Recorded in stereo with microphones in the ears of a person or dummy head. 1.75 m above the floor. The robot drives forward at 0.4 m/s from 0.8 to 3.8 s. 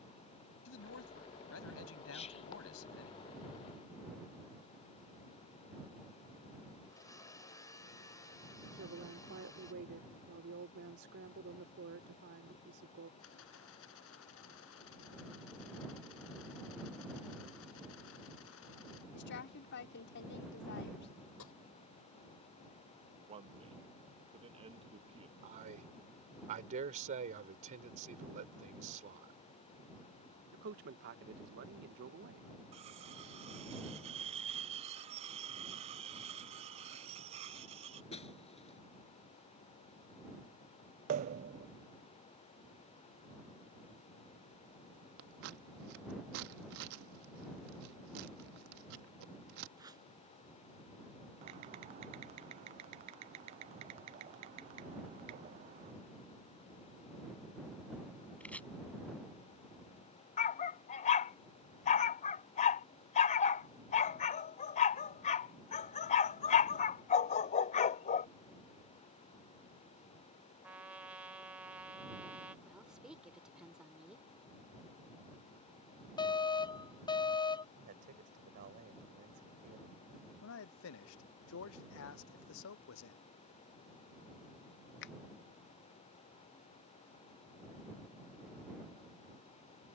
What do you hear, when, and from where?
0.7 s a man speaking: 85° left
2.1 s whispering: 25° left (ahead or behind); by 2.5 s 20° left (ahead or behind)
6.8 s a blender: 15° left (ahead or behind)
8.7 s a woman speaking: 65° right (ahead or behind)
13.2 s a rattle: 80° left
19.1 s a woman speaking: 55° left (ahead or behind)
21.4 s tapping: 65° left (ahead or behind)
23.2 s a man speaking: 35° right (ahead or behind)
25.4 s a man speaking: 45° right (ahead or behind)
30.5 s a man speaking: 55° right (ahead or behind)
32.7 s cutlery clinking: 40° right (ahead or behind)
38.1 s breaking glass: 30° left (ahead or behind)
41.1 s a pop: 50° right (ahead or behind)
45.2 s scissors: 65° right (ahead or behind)
49.8 s a whoosh: 25° right (ahead or behind)
51.4 s typing on a keyboard: 40° right (ahead or behind)
58.4 s chopping: 5° left (ahead or behind)
60.4 s a dog barking: 25° left (ahead or behind)
70.6 s a trumpet: 15° right (ahead or behind)
72.7 s a woman speaking: 10° right (ahead or behind)
76.2 s an alarm: 20° left (ahead or behind)
77.8 s a man speaking: 50° right (ahead or behind)
80.4 s a man speaking: 65° left (ahead or behind)
85.0 s a finger snap: 60° left (ahead or behind)